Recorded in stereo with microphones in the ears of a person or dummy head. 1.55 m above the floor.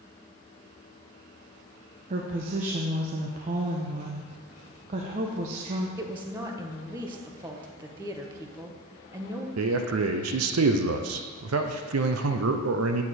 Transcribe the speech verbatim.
Her position was an appalling one, but hope was strong. It was not in the least the fault of the theater people, and no... Day after day, she stayed with us, without feeling hunger or any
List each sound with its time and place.
2.1 s a woman speaking: 40° right (ahead or behind), 0.9 m
6.0 s a woman speaking: 20° right (ahead or behind), 1.1 m
9.6 s a man speaking: 75° right (ahead or behind), 0.6 m